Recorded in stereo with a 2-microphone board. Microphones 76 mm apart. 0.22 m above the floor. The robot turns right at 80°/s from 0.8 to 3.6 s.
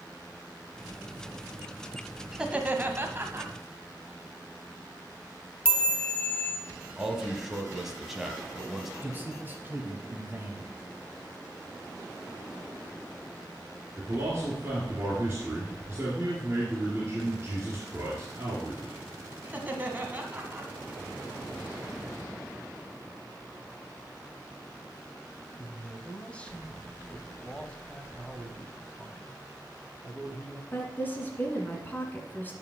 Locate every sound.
2.3 s laughter: 165° right, 1.2 m; by 3.5 s 70° right, 1.2 m
5.7 s a chime: 15° left (ahead or behind), 1.5 m
7.0 s a man speaking: 5° right (ahead or behind), 1.4 m
9.0 s a man speaking: 25° right (ahead or behind), 1.5 m
14.0 s a man speaking: 25° right (ahead or behind), 2.5 m
19.4 s laughter: 25° right (ahead or behind), 1.6 m
25.6 s a man speaking: 15° left (ahead or behind), 1.1 m
30.7 s a woman speaking: 25° left (ahead or behind), 1.9 m